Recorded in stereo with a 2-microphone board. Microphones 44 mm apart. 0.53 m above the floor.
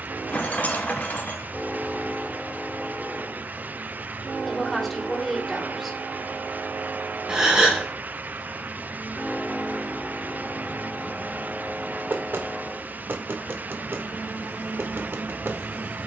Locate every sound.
0.3 s a rattle: 40° left (ahead or behind), 1.0 m
4.5 s a woman speaking: centre (ahead or behind), 2 m
7.3 s a gasp: 15° right (ahead or behind), 2 m
12.1 s knocking: 55° right (ahead or behind), 1.0 m